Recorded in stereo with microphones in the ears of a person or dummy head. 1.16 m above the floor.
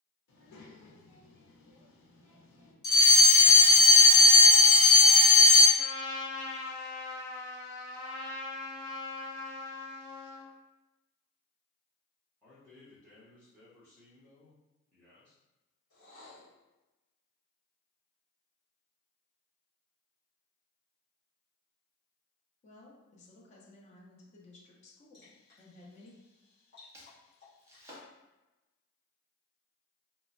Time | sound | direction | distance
0.3 | a child speaking | 80° left | 1.1 m
2.8 | a fire alarm | 20° left (ahead or behind) | 1.6 m
5.8 | a trumpet | 70° left (ahead or behind) | 0.7 m
12.4 | a man speaking | 5° left (ahead or behind) | 0.9 m
15.9 | a whoosh | 65° left (ahead or behind) | 1.8 m
22.6 | a woman speaking | 35° left (ahead or behind) | 0.6 m
25.1 | dripping | 50° left (ahead or behind) | 1.3 m
26.9 | chopping | 15° right (ahead or behind) | 0.6 m